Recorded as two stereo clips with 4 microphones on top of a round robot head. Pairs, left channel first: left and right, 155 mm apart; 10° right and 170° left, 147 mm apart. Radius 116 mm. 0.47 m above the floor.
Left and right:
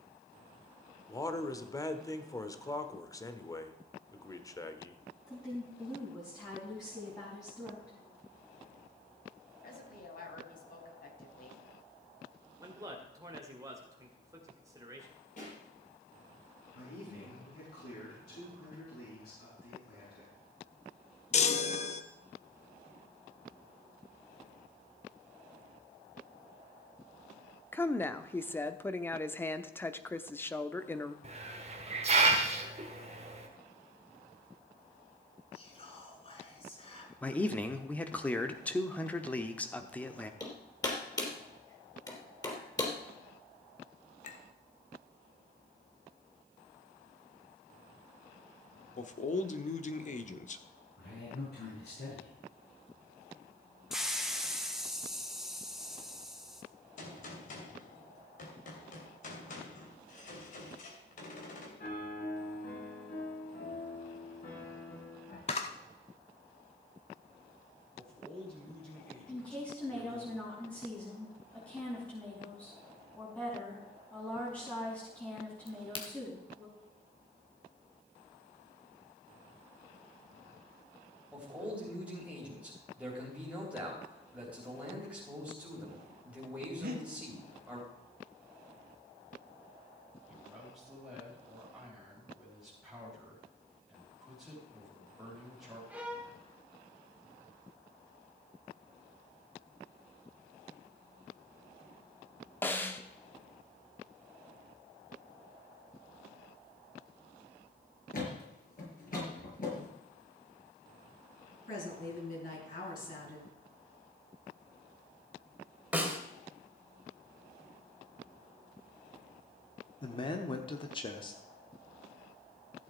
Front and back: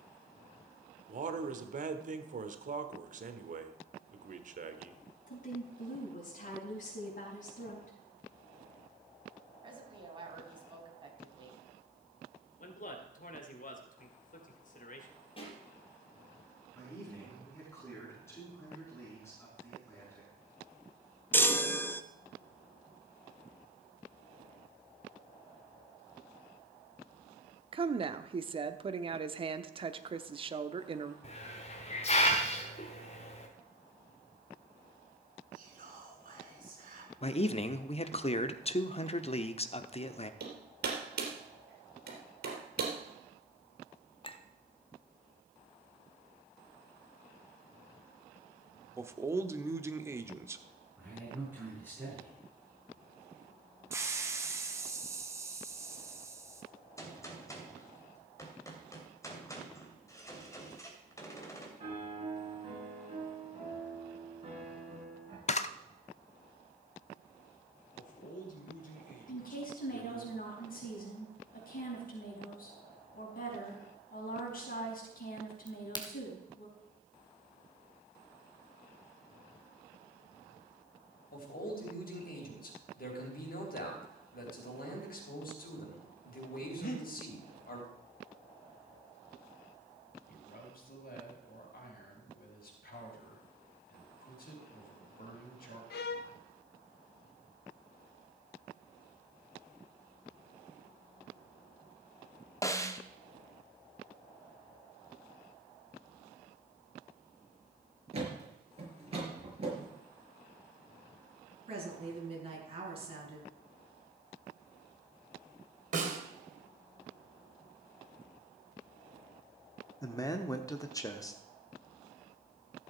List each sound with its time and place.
1.1 s a man speaking: 155° left, 1.3 m
5.3 s a woman speaking: 15° left, 5 m
9.6 s a woman speaking: 110° left, 3.5 m
12.6 s a man speaking: 20° right, 2 m
15.4 s a pop: 40° left, 5 m
16.7 s a man speaking: 65° left, 6 m
21.3 s a chime: 60° left, 0.9 m
27.7 s a woman speaking: 155° left, 0.8 m
31.2 s a hiss: 50° right, 1.5 m
35.5 s whispering: 140° left, 6.5 m
37.2 s a man speaking: 15° left, 0.9 m
40.4 s hammering: 155° left, 3 m
44.2 s a clink: 45° left, 1.1 m
49.0 s a man speaking: 100° left, 1.2 m
51.0 s a man speaking: 90° left, 6.5 m
53.9 s a hiss: 175° right, 1.4 m
57.0 s a gunshot: 55° left, 3 m
61.8 s a piano: 120° left, 4.5 m
65.5 s a camera shutter: 30° left, 0.5 m
68.0 s a man speaking: 5° left, 2.5 m
69.3 s a woman speaking: 5° left, 4.5 m
75.7 s a crack: 40° left, 1.8 m
81.3 s a man speaking: 10° right, 3.5 m
86.8 s breathing: 50° right, 1.1 m
90.3 s a man speaking: straight ahead, 4 m
95.9 s a violin: 5° right, 0.5 m
102.6 s a snare drum: 30° left, 1.1 m
108.1 s a thud: 120° left, 5.5 m
111.7 s a woman speaking: 120° left, 6 m
115.9 s a snare drum: 170° right, 2.5 m
120.0 s a man speaking: 45° left, 1.1 m